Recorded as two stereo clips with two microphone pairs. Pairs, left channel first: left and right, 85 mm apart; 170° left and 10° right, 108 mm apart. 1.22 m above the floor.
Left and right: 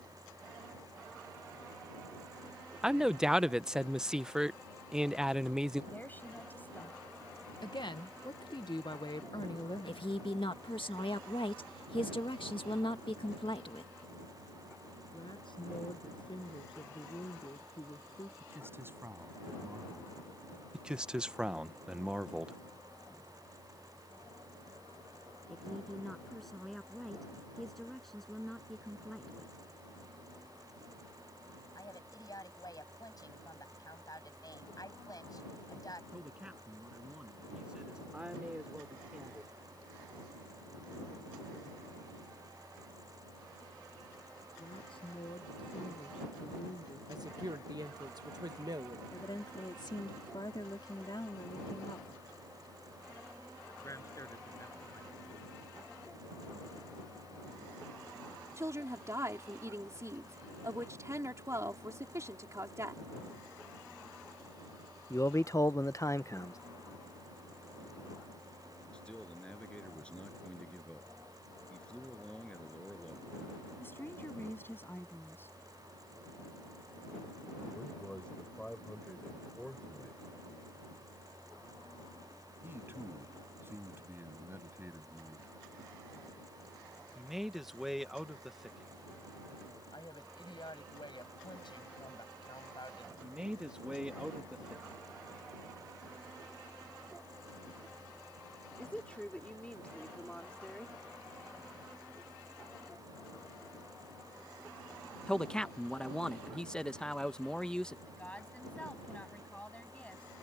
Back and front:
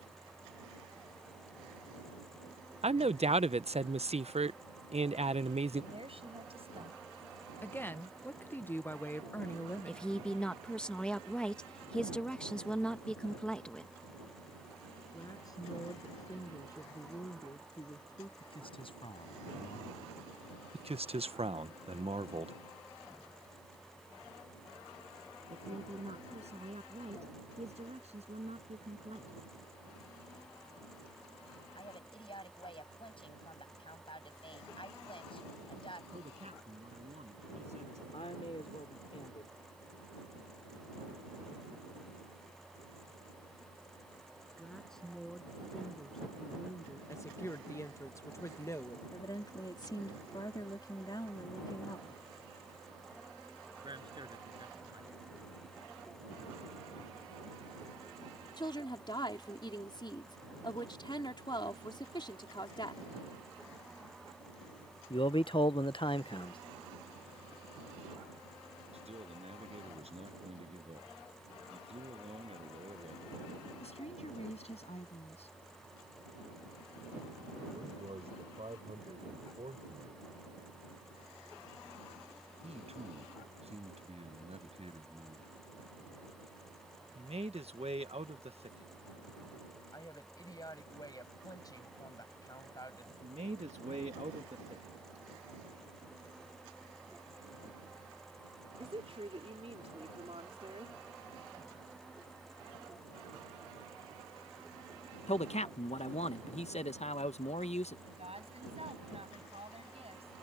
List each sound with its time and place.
2.8 s a man speaking: 10° right
5.9 s a woman speaking: 20° left
7.6 s a woman speaking: 105° left
9.9 s a woman speaking: 90° left
15.1 s a woman speaking: 115° left
18.4 s a man speaking: 155° right
20.7 s a man speaking: 10° right
25.5 s a woman speaking: 5° left
31.8 s a woman speaking: 135° left
36.1 s a man speaking: 10° right
38.1 s a woman speaking: 165° right
44.6 s a woman speaking: 85° left
47.1 s a woman speaking: 125° right
49.1 s a woman speaking: 120° left
53.8 s a man speaking: 35° left
58.6 s a woman speaking: 145° right
65.1 s a man speaking: 140° left
68.9 s a man speaking: 10° left
73.8 s a woman speaking: 155° left
77.7 s a man speaking: 10° left
82.6 s a man speaking: 25° right
87.2 s a man speaking: 5° right
89.9 s a woman speaking: 115° left
93.2 s a man speaking: 10° right
98.8 s a woman speaking: 15° left
105.3 s a man speaking: 175° left
108.1 s a woman speaking: 15° left